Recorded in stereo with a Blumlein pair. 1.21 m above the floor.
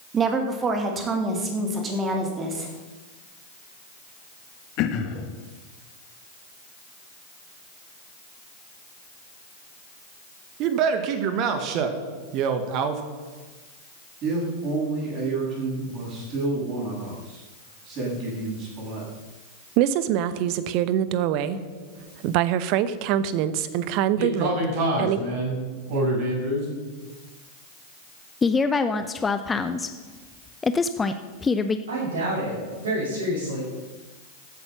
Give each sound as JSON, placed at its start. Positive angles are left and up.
{"t": 0.1, "sound": "a woman speaking", "azimuth_deg": -20, "distance_m": 1.9}
{"t": 4.8, "sound": "throat clearing", "azimuth_deg": 40, "distance_m": 1.7}
{"t": 10.6, "sound": "a man speaking", "azimuth_deg": -40, "distance_m": 1.6}
{"t": 14.2, "sound": "a man speaking", "azimuth_deg": -35, "distance_m": 8.5}
{"t": 19.8, "sound": "a woman speaking", "azimuth_deg": -45, "distance_m": 0.9}
{"t": 24.2, "sound": "a man speaking", "azimuth_deg": -50, "distance_m": 7.0}
{"t": 28.4, "sound": "a woman speaking", "azimuth_deg": 15, "distance_m": 0.7}
{"t": 31.9, "sound": "a woman speaking", "azimuth_deg": -65, "distance_m": 7.0}